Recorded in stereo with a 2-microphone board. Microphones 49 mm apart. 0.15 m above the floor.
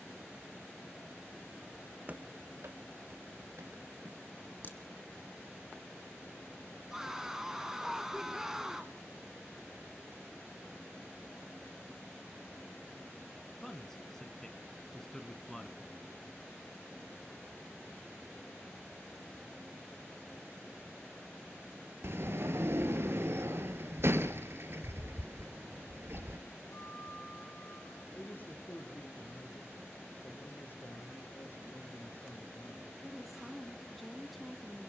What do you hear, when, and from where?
2.1 s running footsteps: 30° right (ahead or behind), 0.8 m; by 4.2 s 75° right (ahead or behind), 3 m
4.6 s a crack: 40° left (ahead or behind), 1.9 m
6.9 s a scream: 10° right (ahead or behind), 1.1 m
13.6 s a man speaking: 5° left (ahead or behind), 1.1 m
22.0 s a sliding door: 60° right (ahead or behind), 1.1 m
26.7 s a guitar: 75° left (ahead or behind), 6.5 m
28.1 s a man speaking: 40° left (ahead or behind), 4.5 m
33.0 s a woman speaking: centre (ahead or behind), 1.1 m